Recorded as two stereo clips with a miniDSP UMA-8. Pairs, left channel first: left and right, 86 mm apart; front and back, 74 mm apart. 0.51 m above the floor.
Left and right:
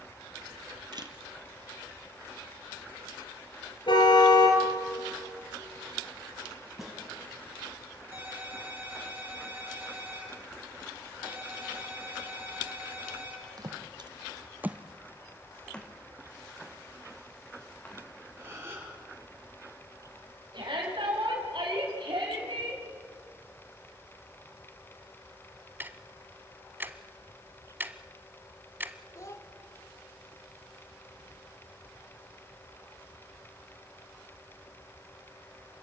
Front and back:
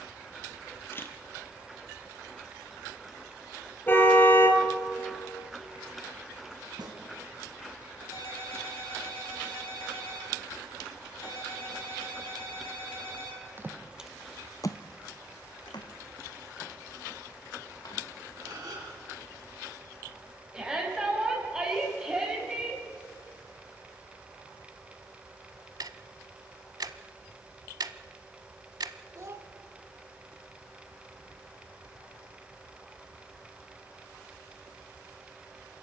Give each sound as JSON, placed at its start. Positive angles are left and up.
{"t": 0.9, "sound": "a camera shutter", "azimuth_deg": -60, "distance_m": 1.7}
{"t": 3.9, "sound": "a car horn", "azimuth_deg": 60, "distance_m": 3.5}
{"t": 6.8, "sound": "a snare drum", "azimuth_deg": -175, "distance_m": 4.0}
{"t": 8.1, "sound": "a ringtone", "azimuth_deg": -25, "distance_m": 7.5}
{"t": 13.6, "sound": "footsteps", "azimuth_deg": -120, "distance_m": 1.3}
{"t": 18.4, "sound": "a gasp", "azimuth_deg": -150, "distance_m": 6.0}
{"t": 20.5, "sound": "a shout", "azimuth_deg": -105, "distance_m": 4.0}
{"t": 25.8, "sound": "ticking", "azimuth_deg": -155, "distance_m": 0.9}
{"t": 29.1, "sound": "a child speaking", "azimuth_deg": 140, "distance_m": 1.2}